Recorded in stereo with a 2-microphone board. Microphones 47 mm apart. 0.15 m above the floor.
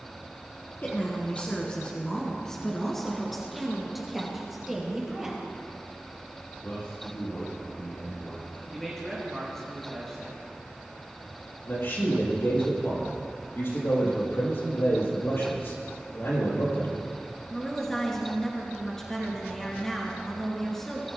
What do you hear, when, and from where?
0.8 s a woman speaking: 35° left (ahead or behind), 1.7 m; by 5.4 s 10° right (ahead or behind), 3.5 m
6.6 s a man speaking: 55° left (ahead or behind), 4 m
8.7 s a man speaking: 5° left (ahead or behind), 3 m
11.7 s a man speaking: 55° left (ahead or behind), 4 m
17.5 s a woman speaking: 10° left (ahead or behind), 2.5 m